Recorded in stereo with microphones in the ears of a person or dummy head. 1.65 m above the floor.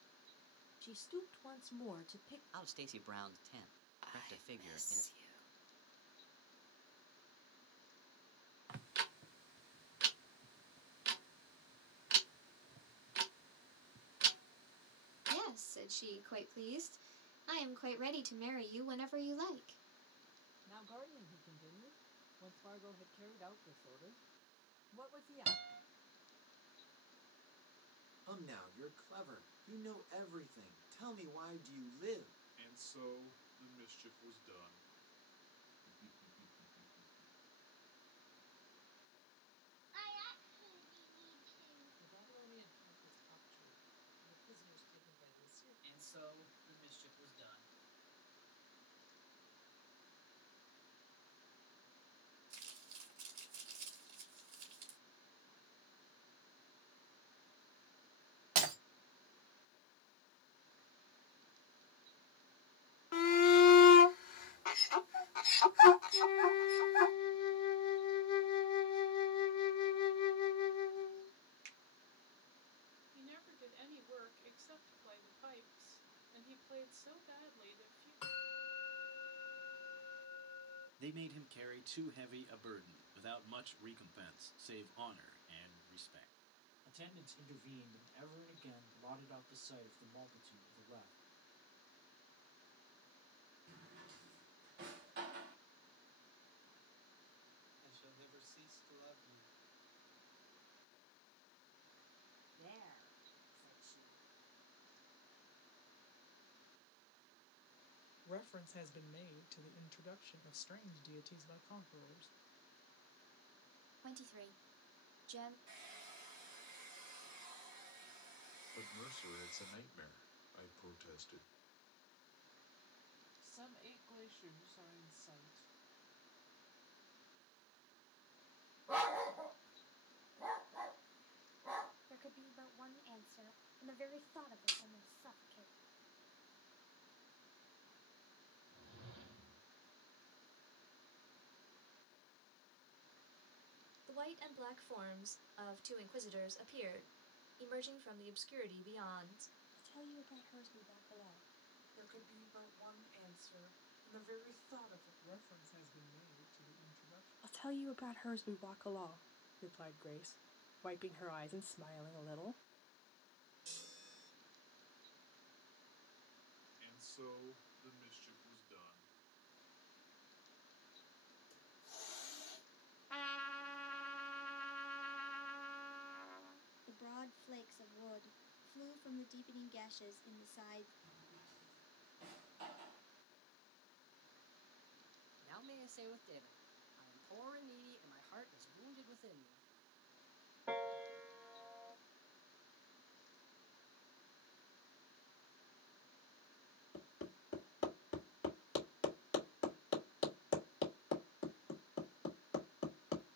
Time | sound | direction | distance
0.8 | a woman speaking | 15° left (ahead or behind) | 0.7 m
2.5 | a man speaking | 85° right | 0.5 m
4.0 | whispering | 35° right (ahead or behind) | 1.3 m
8.7 | ticking | 45° right (ahead or behind) | 0.6 m
15.3 | a woman speaking | 85° right | 1.1 m
20.7 | a man speaking | 10° right (ahead or behind) | 0.6 m
25.5 | a guitar | 40° right (ahead or behind) | 1.5 m
28.3 | a man speaking | 60° right (ahead or behind) | 1.4 m
32.6 | a man speaking | 55° right (ahead or behind) | 1.5 m
35.9 | laughter | 80° right | 2.5 m
39.9 | a child speaking | 50° right (ahead or behind) | 0.8 m
42.0 | a woman speaking | 50° right (ahead or behind) | 2.5 m
45.8 | a man speaking | 60° right (ahead or behind) | 2.5 m
52.5 | crumpling | 60° right (ahead or behind) | 2.5 m
58.5 | breaking glass | 60° right (ahead or behind) | 1.6 m
63.1 | a shout | 45° left (ahead or behind) | 0.7 m
66.1 | a flute | 25° left (ahead or behind) | 0.5 m
71.7 | a finger snap | 55° right (ahead or behind) | 1.4 m
73.1 | a woman speaking | 55° right (ahead or behind) | 2.5 m
78.2 | a bell | 30° left (ahead or behind) | 1.9 m
81.0 | a man speaking | 60° right (ahead or behind) | 0.9 m
86.8 | a man speaking | 50° right (ahead or behind) | 1.6 m
93.7 | a drawer | 40° right (ahead or behind) | 0.9 m
97.8 | a man speaking | 60° right (ahead or behind) | 2.5 m
102.6 | a woman speaking | 65° right (ahead or behind) | 1.1 m
108.2 | a woman speaking | 55° left (ahead or behind) | 1.1 m
114.0 | a woman speaking | 65° right (ahead or behind) | 0.8 m
115.7 | a hair dryer | 25° right (ahead or behind) | 1.5 m
118.7 | a man speaking | 75° left (ahead or behind) | 1.6 m
123.4 | a woman speaking | 10° right (ahead or behind) | 1.1 m
128.9 | a dog barking | 5° right (ahead or behind) | 1.5 m
132.1 | a woman speaking | 10° right (ahead or behind) | 1.0 m
134.7 | a snare drum | 45° right (ahead or behind) | 2.5 m
138.7 | a whoosh | 80° right | 2.5 m
144.1 | a woman speaking | 65° right (ahead or behind) | 1.2 m
149.8 | a woman speaking | 35° left (ahead or behind) | 1.0 m
152.0 | a woman speaking | 65° right (ahead or behind) | 2.5 m
155.2 | a woman speaking | 40° left (ahead or behind) | 1.5 m
157.4 | a woman speaking | 10° left (ahead or behind) | 0.5 m
163.7 | a chime | 55° right (ahead or behind) | 2.0 m
166.8 | a man speaking | 50° right (ahead or behind) | 1.8 m
171.5 | a hiss | 60° left (ahead or behind) | 1.7 m
173.1 | a trumpet | 10° left (ahead or behind) | 0.7 m
176.9 | a woman speaking | 55° left (ahead or behind) | 0.7 m
181.0 | a drawer | 25° right (ahead or behind) | 1.0 m
185.4 | a man speaking | 75° right (ahead or behind) | 0.6 m
190.7 | a piano | 5° right (ahead or behind) | 0.6 m
196.9 | hammering | 60° left (ahead or behind) | 1.9 m